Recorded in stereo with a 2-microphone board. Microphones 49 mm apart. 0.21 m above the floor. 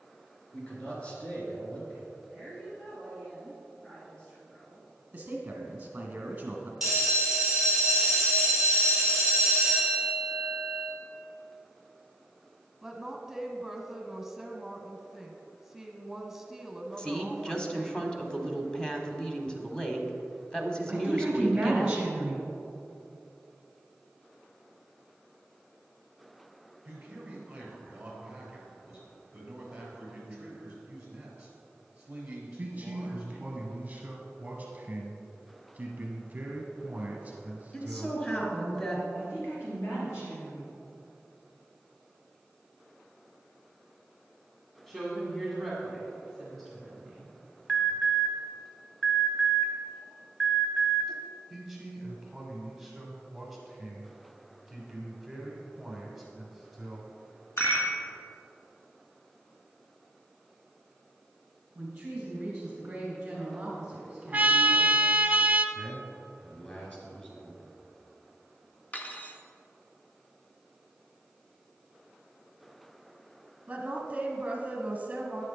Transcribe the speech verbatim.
We could not stay at Olympia. There you go again, cried Mister Crow. The state governments find their original... Let not Dame Bertha nor Sir Martin think, seeing one steal another... See, just in front of the little path leading to the lake, that was his nearest way to get at you. Ukiri iron not back arrows. The North African traders use nets, slinging two bars. Polynesia watched him, keeping very quiet and still. It so happened that... I think I can manage him. Show him here directly, said Mister Bentley. Peachy and Polynesia watched him, keeping very quiet and still. When treason reaches the grade of general officers, Captain. Then, at last, it was over. Let not Dame Bertha nor Sir Martin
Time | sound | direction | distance
0.5 | a man speaking | 25° left (ahead or behind) | 3 m
2.3 | a woman speaking | 25° left (ahead or behind) | 2 m
5.1 | a man speaking | 30° right (ahead or behind) | 2.0 m
6.8 | a bell | 10° right (ahead or behind) | 3.5 m
12.8 | a woman speaking | 5° right (ahead or behind) | 1.2 m
17.0 | a woman speaking | 15° left (ahead or behind) | 1.0 m
20.9 | a woman speaking | 20° right (ahead or behind) | 3 m
26.9 | a man speaking | 20° right (ahead or behind) | 3.5 m
32.6 | a man speaking | 30° right (ahead or behind) | 1.6 m
37.7 | a woman speaking | 30° left (ahead or behind) | 2.5 m
39.1 | a woman speaking | 65° left (ahead or behind) | 3.5 m
44.9 | a woman speaking | 5° left (ahead or behind) | 1.8 m
47.7 | an alarm | 5° left (ahead or behind) | 1.4 m
51.5 | a man speaking | centre (ahead or behind) | 1.5 m
57.6 | a rattle | 55° left (ahead or behind) | 1.9 m
61.8 | a woman speaking | 15° right (ahead or behind) | 2.0 m
64.3 | a trumpet | 30° right (ahead or behind) | 0.6 m
65.8 | a man speaking | 30° left (ahead or behind) | 2.5 m
68.9 | cutlery clinking | 35° left (ahead or behind) | 1.1 m
73.7 | a woman speaking | 30° right (ahead or behind) | 1.5 m